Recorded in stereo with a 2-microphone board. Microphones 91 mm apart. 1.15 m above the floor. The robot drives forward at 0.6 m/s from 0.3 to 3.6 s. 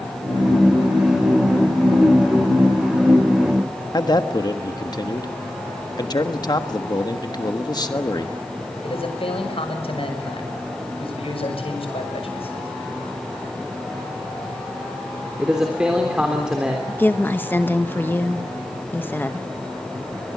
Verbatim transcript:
How'd that put it? He continued. I turned the top of the building into a little celery. It is a failing common to mankind, whose views are tinged by prejudice. It is a failing common to man. Give my sending for you, he said.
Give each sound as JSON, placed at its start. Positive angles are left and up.
{"t": 3.9, "sound": "a man speaking", "side_deg": 45, "distance_m": 1.5}
{"t": 8.8, "sound": "a man speaking", "side_deg": 75, "distance_m": 6.5}
{"t": 15.4, "sound": "a man speaking", "side_deg": -10, "distance_m": 3.5}
{"t": 16.9, "sound": "a woman speaking", "side_deg": 20, "distance_m": 1.6}